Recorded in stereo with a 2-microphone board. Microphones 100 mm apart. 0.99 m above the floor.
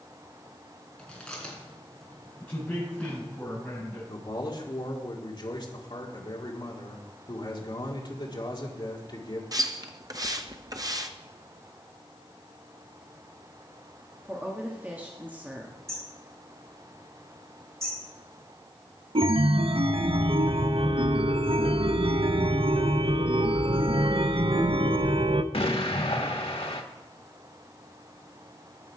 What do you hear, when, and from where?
1.0 s chewing: 10° left (ahead or behind), 4 m
2.4 s a man speaking: 10° left (ahead or behind), 7.5 m
4.1 s a man speaking: 50° left (ahead or behind), 2 m
9.5 s a splash: 40° right (ahead or behind), 0.9 m
14.2 s a woman speaking: 15° right (ahead or behind), 1.6 m
15.9 s hammering: 25° right (ahead or behind), 8 m
19.1 s a chime: 70° right (ahead or behind), 0.6 m
25.5 s an explosion: 75° left (ahead or behind), 1.3 m